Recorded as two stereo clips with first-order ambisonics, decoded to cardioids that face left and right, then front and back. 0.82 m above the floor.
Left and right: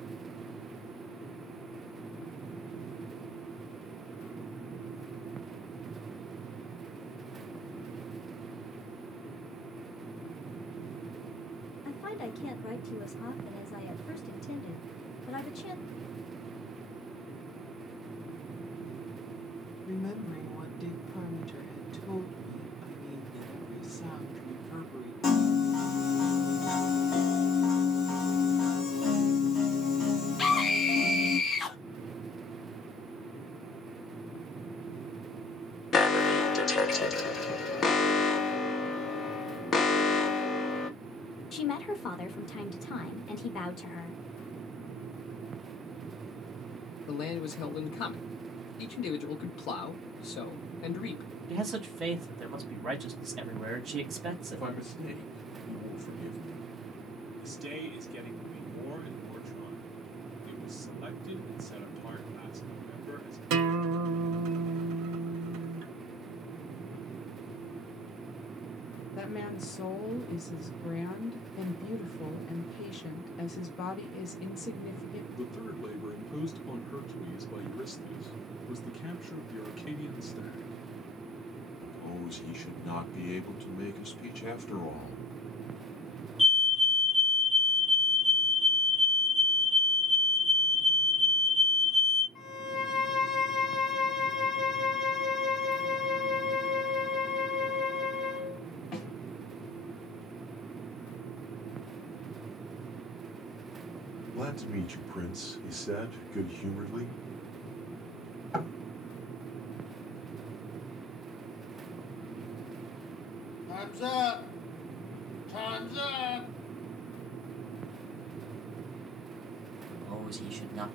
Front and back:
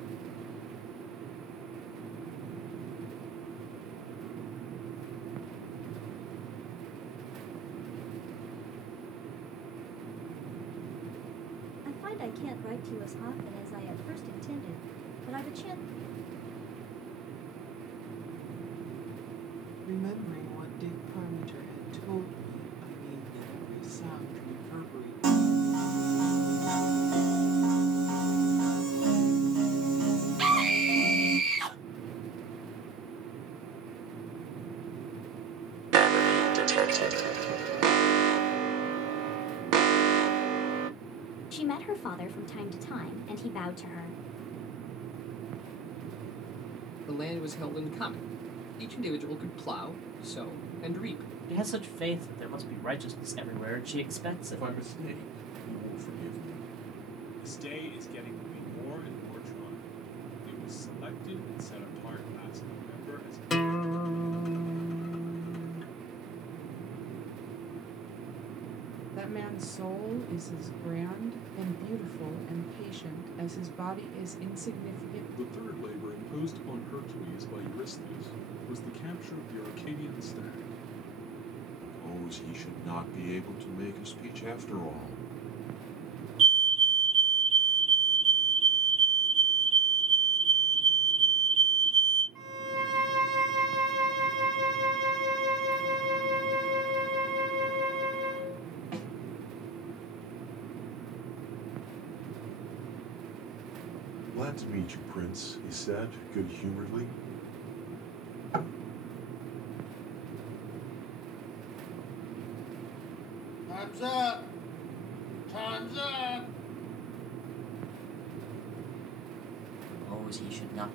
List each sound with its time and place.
11.8 s a woman speaking: 135° left, 0.6 m
19.9 s a woman speaking: 175° left, 0.9 m
25.2 s a piano: 155° left, 1.0 m
30.4 s a scream: 140° left, 0.5 m
35.9 s an alarm: 155° left, 0.6 m
41.5 s a woman speaking: 40° left, 0.6 m
47.1 s a man speaking: 100° left, 0.7 m
51.5 s a man speaking: 145° right, 1.0 m
54.5 s a man speaking: 165° left, 1.0 m
57.4 s a man speaking: 15° right, 1.0 m
63.5 s a guitar: 75° right, 0.7 m
69.2 s a woman speaking: 145° left, 0.5 m
75.3 s a man speaking: 20° left, 0.5 m
81.8 s a man speaking: 80° left, 1.1 m
86.4 s a fire alarm: 170° left, 1.6 m
92.3 s a violin: 130° left, 1.9 m
98.9 s a snare drum: 145° left, 1.6 m
104.3 s a man speaking: straight behind, 0.9 m
108.5 s knocking: 175° left, 1.5 m
113.7 s a man speaking: 80° left, 0.9 m
119.9 s a man speaking: 150° right, 1.0 m